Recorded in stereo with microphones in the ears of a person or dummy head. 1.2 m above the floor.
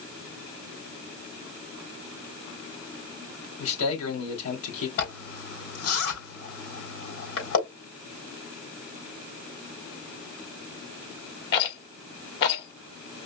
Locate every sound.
3.6 s a man speaking: 80° left, 3.5 m
5.0 s a zipper: 85° left, 4 m
11.5 s a rattle: 60° left (ahead or behind), 1.6 m